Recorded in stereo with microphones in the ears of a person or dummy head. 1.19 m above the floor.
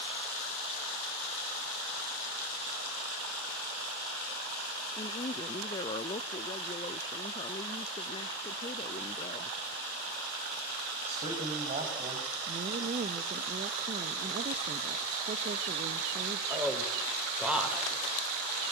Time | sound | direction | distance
5.0 | a woman speaking | 30° left (ahead or behind) | 0.8 m
11.1 | a man speaking | 35° right (ahead or behind) | 7 m
12.5 | a woman speaking | 35° right (ahead or behind) | 1.3 m
16.5 | a man speaking | 5° right (ahead or behind) | 6 m